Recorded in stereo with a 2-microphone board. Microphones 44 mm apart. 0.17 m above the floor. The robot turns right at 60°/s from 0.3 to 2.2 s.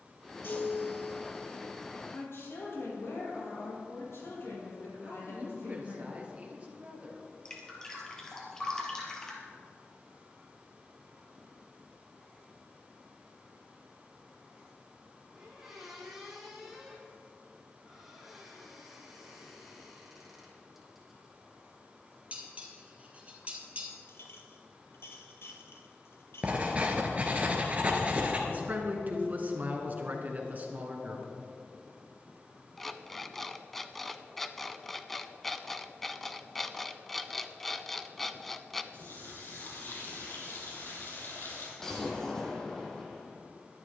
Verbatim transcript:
Our children, where are our poor children? Was the cry that was sent for help. Criticized Edith's brother. Its friendly, toothless smile was directed at the smaller girl.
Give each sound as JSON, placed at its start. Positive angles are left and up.
{"t": 0.4, "sound": "a chime", "azimuth_deg": 55, "distance_m": 3.0}
{"t": 2.1, "sound": "a woman speaking", "side_deg": 75, "distance_m": 5.5}
{"t": 5.0, "sound": "a woman speaking", "side_deg": -30, "distance_m": 2.5}
{"t": 7.5, "sound": "dripping", "side_deg": 15, "distance_m": 2.5}
{"t": 15.3, "sound": "a squeak", "side_deg": -5, "distance_m": 3.5}
{"t": 22.3, "sound": "dishes clattering", "side_deg": -30, "distance_m": 2.5}
{"t": 24.1, "sound": "a clink", "side_deg": 65, "distance_m": 2.0}
{"t": 26.4, "sound": "writing", "side_deg": -30, "distance_m": 2.0}
{"t": 28.5, "sound": "a man speaking", "side_deg": -40, "distance_m": 2.0}
{"t": 32.8, "sound": "an alarm clock", "side_deg": 5, "distance_m": 0.6}
{"t": 38.9, "sound": "a running tap", "side_deg": 60, "distance_m": 3.5}
{"t": 41.8, "sound": "an explosion", "side_deg": 10, "distance_m": 2.5}